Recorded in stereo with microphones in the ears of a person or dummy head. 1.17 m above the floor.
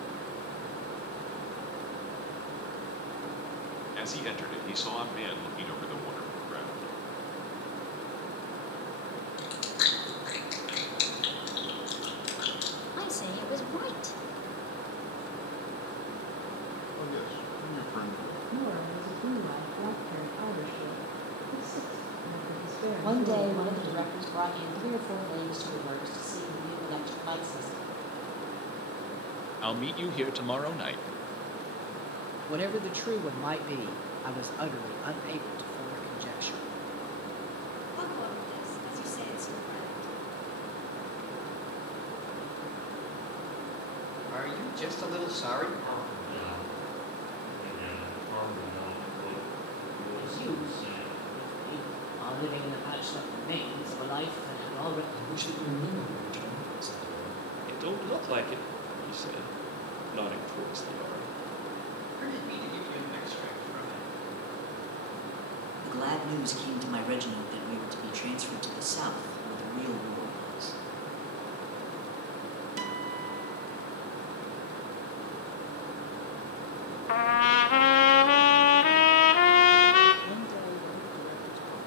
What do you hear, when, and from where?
3.9 s a man speaking: 5° left (ahead or behind), 0.9 m
9.4 s chewing: 65° left (ahead or behind), 2 m
13.0 s a woman speaking: 20° left (ahead or behind), 1.6 m
16.9 s a man speaking: 80° left, 1.1 m
18.5 s a woman speaking: 55° right (ahead or behind), 1.1 m
23.0 s a woman speaking: 20° right (ahead or behind), 1.7 m
29.6 s a man speaking: 5° left (ahead or behind), 0.6 m
32.5 s a man speaking: 5° right (ahead or behind), 0.5 m
38.0 s a woman speaking: 40° left (ahead or behind), 3.5 m
44.3 s a man speaking: centre (ahead or behind), 4 m
45.8 s a man speaking: 55° right (ahead or behind), 8 m
50.2 s a man speaking: 20° left (ahead or behind), 1.5 m
55.1 s a man speaking: 25° right (ahead or behind), 3.5 m
57.7 s a man speaking: 40° right (ahead or behind), 1.0 m
62.2 s a man speaking: 75° right (ahead or behind), 7 m
65.8 s a man speaking: 70° right (ahead or behind), 2 m
72.8 s a guitar: 40° right (ahead or behind), 1.7 m
77.1 s a trumpet: 40° left (ahead or behind), 0.5 m
80.2 s a woman speaking: 90° left, 0.5 m